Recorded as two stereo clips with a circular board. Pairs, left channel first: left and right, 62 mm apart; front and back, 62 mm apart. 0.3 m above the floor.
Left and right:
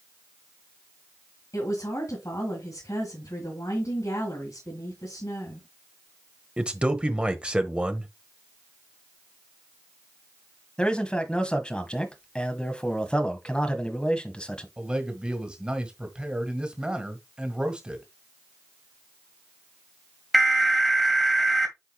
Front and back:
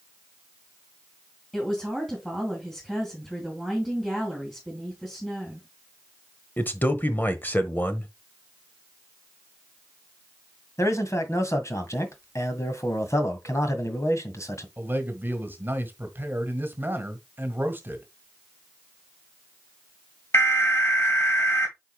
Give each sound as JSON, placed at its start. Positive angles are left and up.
{"t": 1.5, "sound": "a woman speaking", "azimuth_deg": 85, "distance_m": 3.5}
{"t": 6.6, "sound": "a man speaking", "azimuth_deg": -35, "distance_m": 1.1}
{"t": 10.8, "sound": "a man speaking", "azimuth_deg": 15, "distance_m": 1.5}
{"t": 14.8, "sound": "a man speaking", "azimuth_deg": -155, "distance_m": 1.7}
{"t": 20.3, "sound": "an alarm", "azimuth_deg": 0, "distance_m": 1.8}